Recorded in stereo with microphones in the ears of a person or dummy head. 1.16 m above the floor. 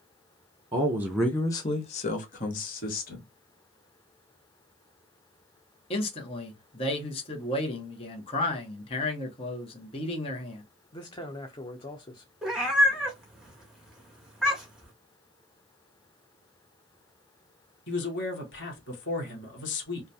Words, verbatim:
All was rigorously self-consistent. Instantly, they who stood waiting began crying and tearing their clothes and beating their hands. This tone afterwards also... He was aware of a path before him, of a sweet,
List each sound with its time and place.
0.7 s a man speaking: 25° right (ahead or behind), 0.6 m; by 3.3 s 50° left (ahead or behind), 1.4 m
5.9 s a man speaking: 30° left (ahead or behind), 0.8 m
10.9 s a man speaking: 20° left (ahead or behind), 0.6 m
12.4 s a cat meowing: 5° right (ahead or behind), 0.6 m
17.9 s a man speaking: 60° left (ahead or behind), 0.9 m